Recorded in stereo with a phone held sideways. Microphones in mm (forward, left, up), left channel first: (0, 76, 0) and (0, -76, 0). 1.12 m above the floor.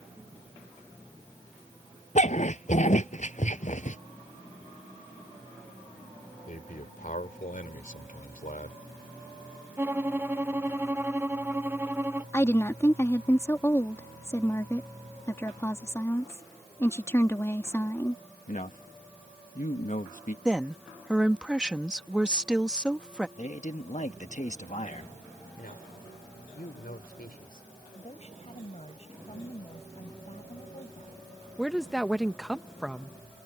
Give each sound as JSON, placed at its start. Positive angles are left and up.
{"t": 2.1, "sound": "a dog barking", "side_deg": 50}
{"t": 6.5, "sound": "a man speaking", "side_deg": 65}
{"t": 9.8, "sound": "a violin", "side_deg": -15}
{"t": 12.3, "sound": "a woman speaking", "side_deg": 15}
{"t": 18.5, "sound": "a man speaking", "side_deg": 60}
{"t": 20.4, "sound": "a woman speaking", "side_deg": -5}
{"t": 23.4, "sound": "a man speaking", "side_deg": 55}
{"t": 25.6, "sound": "a man speaking", "side_deg": 75}
{"t": 27.9, "sound": "a woman speaking", "side_deg": 50}
{"t": 31.6, "sound": "a woman speaking", "side_deg": 0}